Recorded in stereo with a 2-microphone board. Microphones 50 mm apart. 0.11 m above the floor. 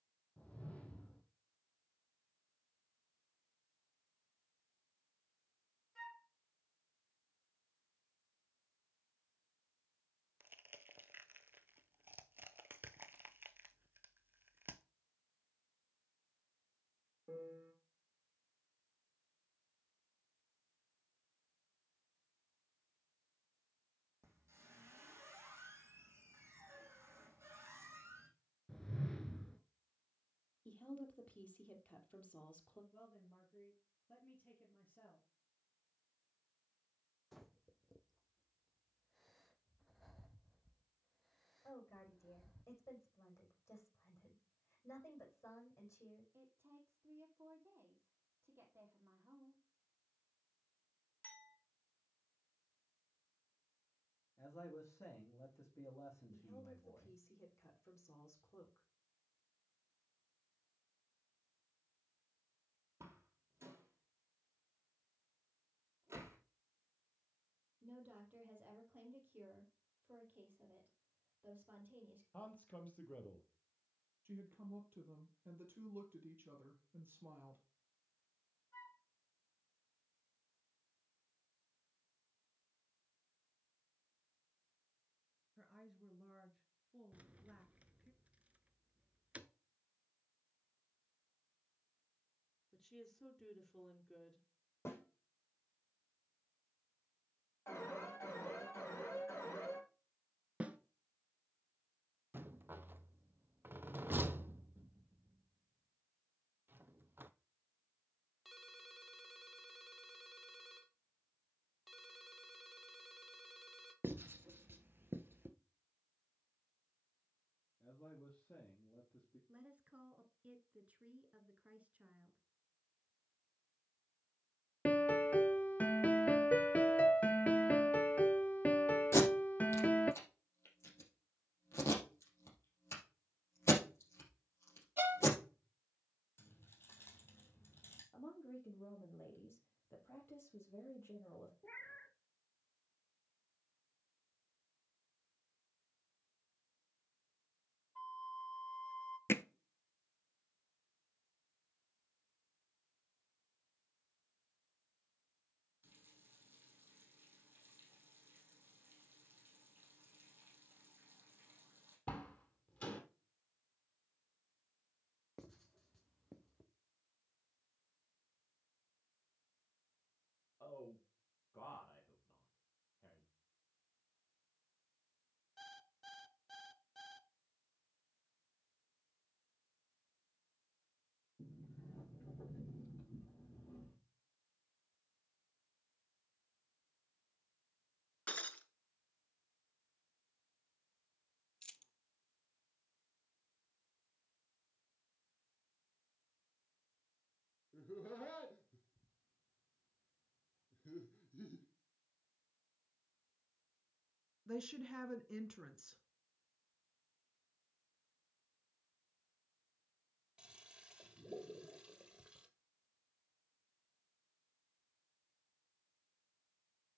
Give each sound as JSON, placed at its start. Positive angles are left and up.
{"t": 0.4, "sound": "a whoosh", "side_deg": 25, "distance_m": 1.9}
{"t": 6.0, "sound": "a flute", "side_deg": 10, "distance_m": 1.8}
{"t": 10.4, "sound": "crushing", "side_deg": -45, "distance_m": 0.8}
{"t": 17.3, "sound": "a piano", "side_deg": -30, "distance_m": 2.0}
{"t": 24.2, "sound": "a squeak", "side_deg": -60, "distance_m": 3.5}
{"t": 28.7, "sound": "a whoosh", "side_deg": 10, "distance_m": 0.9}
{"t": 30.6, "sound": "a woman speaking", "side_deg": 35, "distance_m": 2.5}
{"t": 32.9, "sound": "a man speaking", "side_deg": 35, "distance_m": 3.5}
{"t": 37.3, "sound": "breathing", "side_deg": 0, "distance_m": 1.1}
{"t": 41.6, "sound": "a woman speaking", "side_deg": 70, "distance_m": 6.5}
{"t": 46.3, "sound": "a woman speaking", "side_deg": -50, "distance_m": 3.5}
{"t": 51.2, "sound": "a clink", "side_deg": 30, "distance_m": 3.5}
{"t": 54.4, "sound": "a man speaking", "side_deg": 75, "distance_m": 5.5}
{"t": 56.3, "sound": "a woman speaking", "side_deg": 80, "distance_m": 5.0}
{"t": 63.0, "sound": "a door slam", "side_deg": -65, "distance_m": 3.0}
{"t": 67.8, "sound": "a woman speaking", "side_deg": -35, "distance_m": 4.0}
{"t": 72.3, "sound": "a man speaking", "side_deg": 30, "distance_m": 2.5}
{"t": 74.2, "sound": "a woman speaking", "side_deg": -45, "distance_m": 3.0}
{"t": 78.7, "sound": "a flute", "side_deg": 70, "distance_m": 4.0}
{"t": 85.6, "sound": "a woman speaking", "side_deg": -5, "distance_m": 1.6}
{"t": 87.1, "sound": "keys jangling", "side_deg": -30, "distance_m": 0.9}
{"t": 92.7, "sound": "a woman speaking", "side_deg": 15, "distance_m": 2.0}
{"t": 94.8, "sound": "a snare drum", "side_deg": 55, "distance_m": 5.0}
{"t": 97.7, "sound": "an alarm", "side_deg": 65, "distance_m": 5.5}
{"t": 100.6, "sound": "a snare drum", "side_deg": -25, "distance_m": 1.2}
{"t": 102.3, "sound": "a rattle", "side_deg": -45, "distance_m": 0.6}
{"t": 108.5, "sound": "a ringtone", "side_deg": 0, "distance_m": 1.2}
{"t": 114.0, "sound": "writing", "side_deg": -50, "distance_m": 1.1}
{"t": 117.8, "sound": "a man speaking", "side_deg": 45, "distance_m": 2.5}
{"t": 119.5, "sound": "a woman speaking", "side_deg": -30, "distance_m": 1.5}
{"t": 124.8, "sound": "a piano", "side_deg": 35, "distance_m": 0.6}
{"t": 129.1, "sound": "tape being pulled", "side_deg": 65, "distance_m": 4.0}
{"t": 135.0, "sound": "a violin", "side_deg": -45, "distance_m": 1.4}
{"t": 136.4, "sound": "keys jangling", "side_deg": 50, "distance_m": 2.5}
{"t": 138.1, "sound": "a woman speaking", "side_deg": 55, "distance_m": 4.0}
{"t": 141.6, "sound": "a cat meowing", "side_deg": 35, "distance_m": 1.1}
{"t": 147.9, "sound": "a flute", "side_deg": 20, "distance_m": 0.7}
{"t": 149.3, "sound": "hammering", "side_deg": 55, "distance_m": 0.5}
{"t": 155.8, "sound": "a running tap", "side_deg": -45, "distance_m": 3.0}
{"t": 162.1, "sound": "a door slam", "side_deg": 35, "distance_m": 2.5}
{"t": 165.4, "sound": "writing", "side_deg": 10, "distance_m": 1.3}
{"t": 170.6, "sound": "a man speaking", "side_deg": 60, "distance_m": 4.5}
{"t": 175.6, "sound": "an alarm clock", "side_deg": 5, "distance_m": 0.8}
{"t": 181.4, "sound": "a sliding door", "side_deg": 70, "distance_m": 5.5}
{"t": 188.3, "sound": "breaking glass", "side_deg": 30, "distance_m": 1.0}
{"t": 191.6, "sound": "a dropped coin", "side_deg": 15, "distance_m": 0.5}
{"t": 197.7, "sound": "laughter", "side_deg": 30, "distance_m": 1.7}
{"t": 204.5, "sound": "a woman speaking", "side_deg": -10, "distance_m": 1.4}
{"t": 210.4, "sound": "a toilet flushing", "side_deg": -15, "distance_m": 1.7}